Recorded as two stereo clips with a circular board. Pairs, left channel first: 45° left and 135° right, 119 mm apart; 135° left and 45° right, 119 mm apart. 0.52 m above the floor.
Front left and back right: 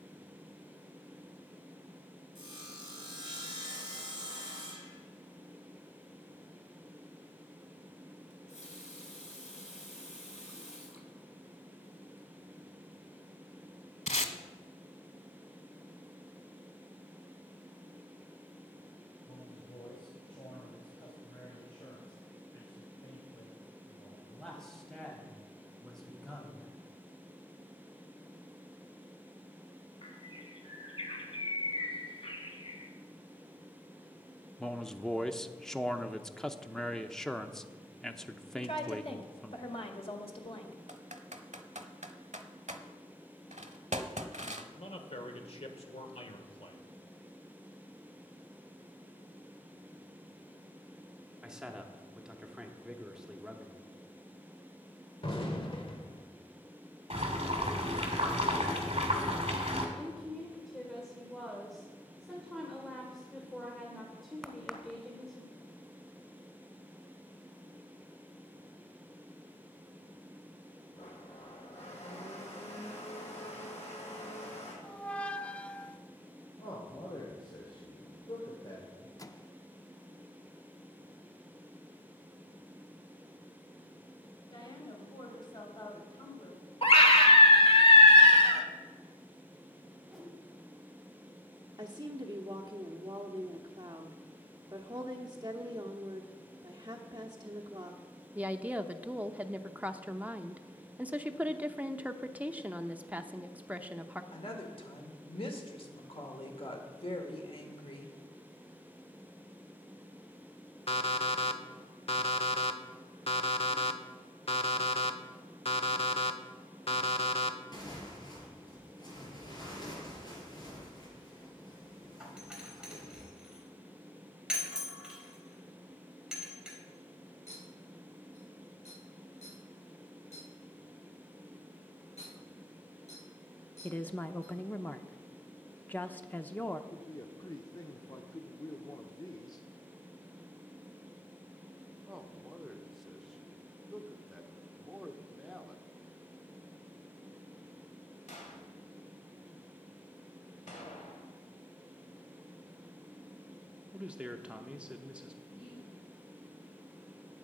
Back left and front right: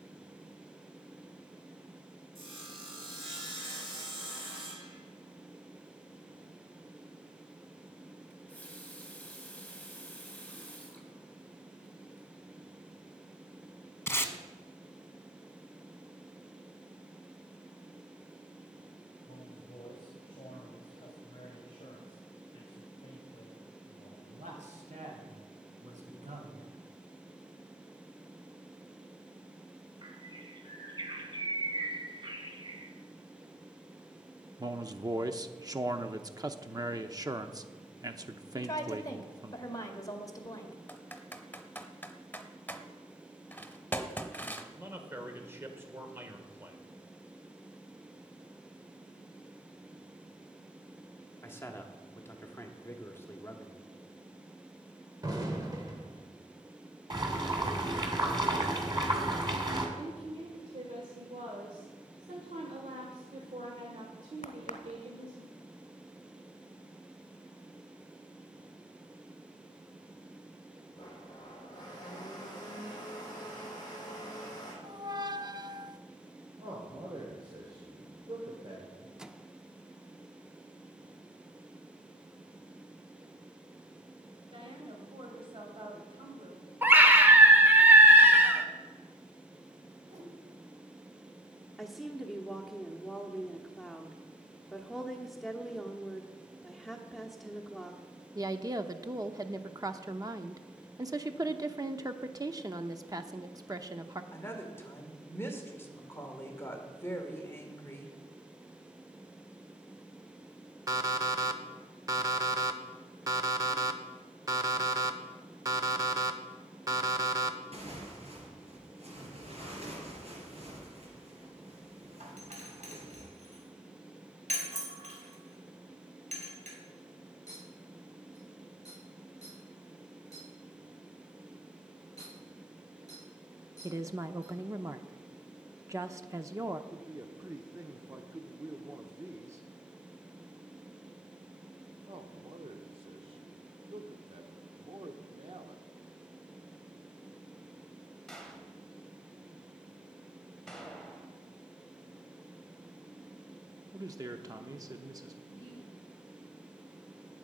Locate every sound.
2.4 s sawing: 85° right, 3 m
8.3 s a running tap: 55° left, 2.5 m
14.1 s tape being pulled: 65° left, 1.0 m
19.3 s a man speaking: 90° left, 2 m
24.3 s a man speaking: 40° right, 3.5 m
30.0 s a bird: 5° left, 1.4 m
34.6 s a man speaking: 35° right, 0.7 m
38.5 s a woman speaking: 80° left, 1.9 m
40.9 s typing on a keyboard: 150° right, 1.0 m
44.8 s a man speaking: 25° left, 1.7 m
51.4 s a man speaking: 150° left, 1.3 m
55.2 s an explosion: 10° left, 1.7 m
57.1 s boiling: 100° right, 2.5 m
60.0 s a woman speaking: 45° right, 1.6 m
64.4 s a crack: 135° left, 1.0 m
71.0 s a blender: 75° left, 5 m
74.8 s a squeak: 25° right, 0.6 m
76.6 s a man speaking: straight ahead, 2 m
79.2 s a microwave: 35° left, 0.5 m
84.5 s a woman speaking: 5° right, 3.5 m
86.8 s a scream: 25° left, 1.7 m
90.1 s a whoosh: 45° right, 2 m
91.8 s a woman speaking: 135° right, 1.1 m
98.3 s a woman speaking: 70° right, 0.7 m
104.3 s a woman speaking: 70° left, 1.9 m
110.9 s an alarm clock: 15° left, 0.8 m
117.7 s tearing paper: 10° right, 4 m
122.2 s a doorbell: 50° right, 3.5 m
127.5 s a clink: 75° left, 7 m
133.8 s a woman speaking: 15° right, 0.7 m
136.9 s a man speaking: 10° left, 0.8 m
142.0 s a man speaking: 45° right, 1.0 m
148.3 s a gunshot: 50° left, 1.9 m
153.9 s a man speaking: 65° right, 0.7 m
155.4 s a woman speaking: 80° left, 1.7 m